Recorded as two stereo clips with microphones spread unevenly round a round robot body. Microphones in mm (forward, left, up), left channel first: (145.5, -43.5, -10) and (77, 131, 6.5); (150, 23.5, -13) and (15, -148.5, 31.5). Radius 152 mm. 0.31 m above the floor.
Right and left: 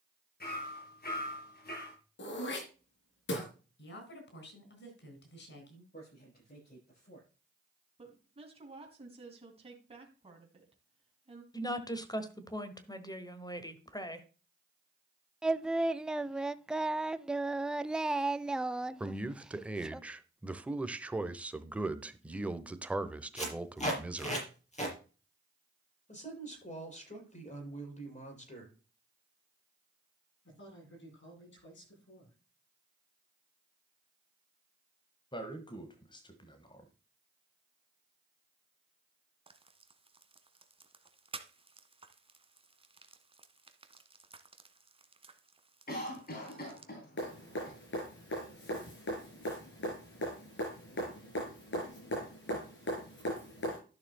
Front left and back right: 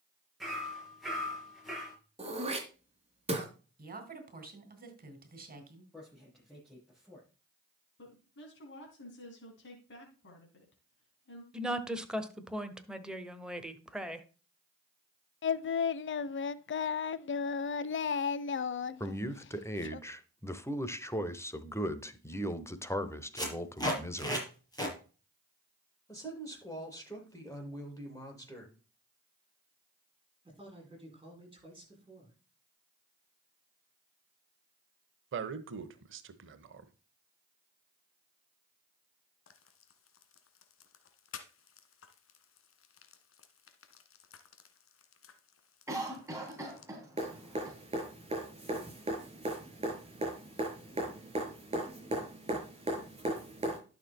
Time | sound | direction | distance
0.4 | hammering | 35° right | 6.5 m
2.2 | throat clearing | 65° right | 3.5 m
3.8 | a woman speaking | 80° right | 3.5 m
5.9 | a man speaking | 35° right | 8 m
8.0 | a woman speaking | 55° left | 3 m
11.5 | a woman speaking | 25° right | 1.5 m
15.4 | singing | 25° left | 0.6 m
19.0 | a man speaking | 25° left | 0.9 m
23.4 | tape being pulled | 20° right | 5.5 m
26.1 | a man speaking | 20° right | 8.5 m
30.4 | a man speaking | 60° right | 9 m
35.3 | a man speaking | 125° right | 1.2 m
39.5 | frying | 50° left | 1.5 m
45.9 | a cough | 50° right | 3 m
47.2 | dripping | 65° right | 8 m